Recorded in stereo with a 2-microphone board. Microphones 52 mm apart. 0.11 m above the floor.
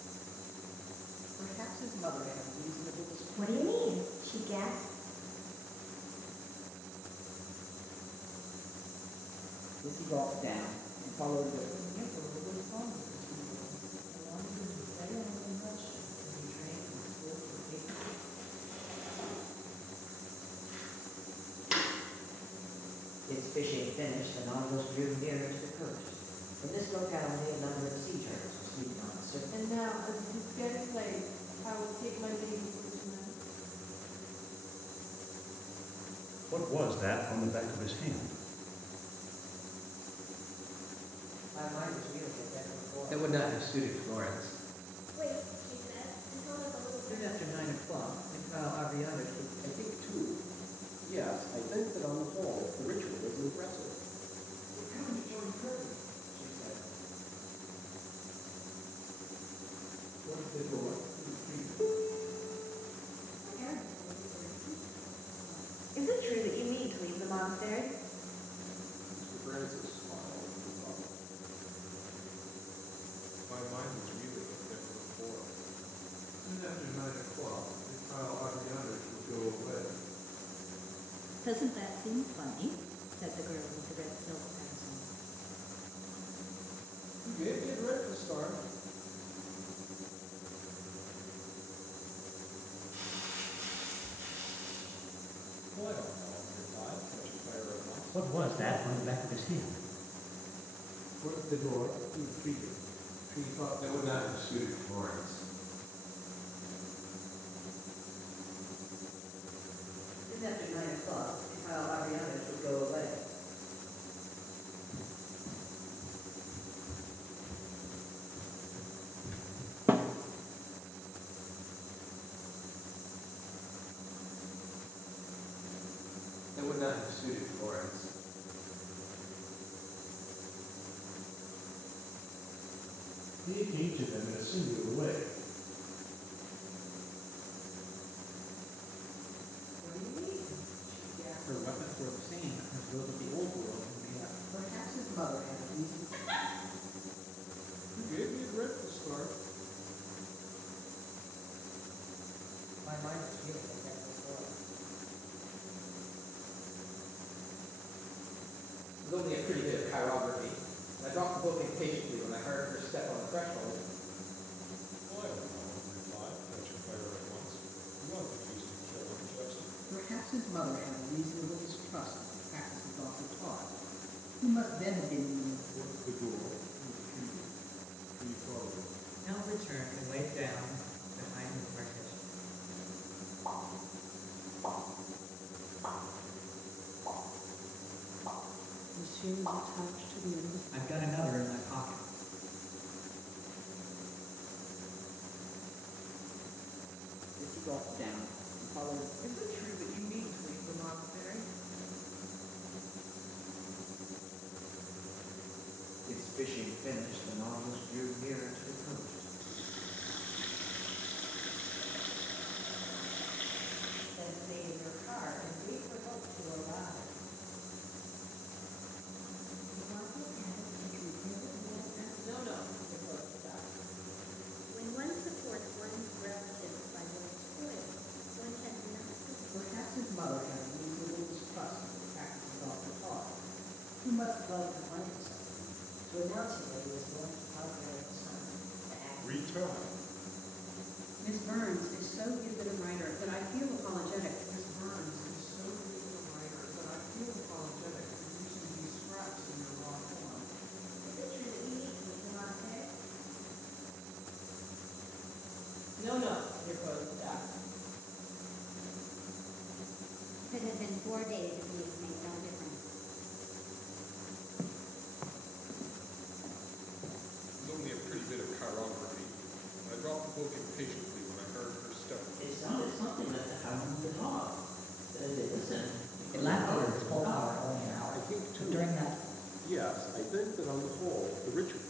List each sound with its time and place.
1.4 s a man speaking: 15° left (ahead or behind), 2 m
3.4 s a woman speaking: 50° right (ahead or behind), 2.5 m
9.8 s a man speaking: 55° left (ahead or behind), 2.5 m
11.8 s a woman speaking: 15° right (ahead or behind), 3.5 m
17.9 s crumpling: 15° right (ahead or behind), 3 m
23.3 s a man speaking: 40° left (ahead or behind), 3.5 m
29.5 s a woman speaking: 35° left (ahead or behind), 2.5 m
36.5 s a man speaking: centre (ahead or behind), 1.3 m
41.5 s a man speaking: centre (ahead or behind), 4 m
43.1 s a man speaking: 30° right (ahead or behind), 1.7 m
45.2 s a woman speaking: 40° right (ahead or behind), 1.5 m
47.1 s a man speaking: 40° left (ahead or behind), 1.8 m
49.6 s a man speaking: 30° left (ahead or behind), 1.5 m
54.8 s a man speaking: 25° right (ahead or behind), 3.5 m
60.3 s a man speaking: 5° left (ahead or behind), 2.5 m
61.8 s a piano: 55° left (ahead or behind), 0.8 m
63.4 s a woman speaking: 30° left (ahead or behind), 2 m
66.0 s a woman speaking: 45° left (ahead or behind), 1.6 m
69.2 s a man speaking: 30° right (ahead or behind), 2.5 m
73.5 s a man speaking: 10° left (ahead or behind), 1.8 m
76.4 s a man speaking: 40° left (ahead or behind), 3.5 m
81.4 s a woman speaking: 25° right (ahead or behind), 1.1 m
87.2 s a man speaking: 10° left (ahead or behind), 3.5 m
92.9 s crumpling: 50° right (ahead or behind), 2.5 m
95.8 s a man speaking: 35° left (ahead or behind), 1.9 m
98.1 s a man speaking: 30° left (ahead or behind), 1.3 m
101.2 s a man speaking: 55° left (ahead or behind), 3.5 m
103.8 s a man speaking: 25° left (ahead or behind), 3 m
110.3 s a man speaking: 40° left (ahead or behind), 4.5 m
114.9 s a cupboard door: 20° left (ahead or behind), 1.2 m
119.9 s a thud: 45° right (ahead or behind), 0.6 m
126.6 s a man speaking: 30° left (ahead or behind), 3 m
133.4 s a man speaking: 55° left (ahead or behind), 2 m
139.8 s a woman speaking: 25° left (ahead or behind), 2.5 m
141.5 s a man speaking: 25° left (ahead or behind), 1.1 m
144.5 s a man speaking: 5° right (ahead or behind), 4 m
146.1 s a giggle: 25° right (ahead or behind), 4 m
148.0 s a man speaking: 15° right (ahead or behind), 1.7 m
152.8 s a man speaking: 45° right (ahead or behind), 2.5 m
159.0 s a man speaking: 25° right (ahead or behind), 3 m
165.1 s a man speaking: 5° right (ahead or behind), 1.4 m
169.9 s a man speaking: 10° left (ahead or behind), 1.6 m
175.7 s a man speaking: centre (ahead or behind), 1.6 m
179.2 s a man speaking: 20° right (ahead or behind), 1.8 m
183.4 s a pop: 25° right (ahead or behind), 3.5 m
188.9 s a woman speaking: 20° right (ahead or behind), 1.1 m
190.7 s a man speaking: 30° right (ahead or behind), 1.9 m
197.4 s a man speaking: 20° right (ahead or behind), 1.2 m
199.2 s a woman speaking: 25° left (ahead or behind), 1.3 m
206.1 s a man speaking: 5° right (ahead or behind), 3 m
209.4 s a running tap: 30° left (ahead or behind), 0.9 m
214.2 s a woman speaking: 55° left (ahead or behind), 3 m
219.8 s a woman speaking: 45° left (ahead or behind), 1.8 m
222.2 s a woman speaking: 15° left (ahead or behind), 3.5 m
224.7 s a woman speaking: 25° left (ahead or behind), 1.4 m
229.5 s a man speaking: 25° right (ahead or behind), 1.9 m
234.5 s a man speaking: 30° right (ahead or behind), 3 m
239.2 s a man speaking: 10° left (ahead or behind), 1.2 m
241.2 s a woman speaking: 25° left (ahead or behind), 1.6 m
244.5 s a woman speaking: 20° right (ahead or behind), 3.5 m
251.1 s a woman speaking: centre (ahead or behind), 1.9 m
256.0 s a woman speaking: 40° right (ahead or behind), 3 m
260.4 s a woman speaking: 20° left (ahead or behind), 1.6 m
264.6 s footsteps: 60° right (ahead or behind), 0.8 m; by 268.5 s 60° left (ahead or behind), 4.5 m
267.6 s a man speaking: centre (ahead or behind), 1.3 m
272.4 s a man speaking: 20° right (ahead or behind), 4 m
276.3 s a man speaking: 25° left (ahead or behind), 1.8 m
278.1 s a man speaking: 20° left (ahead or behind), 1.1 m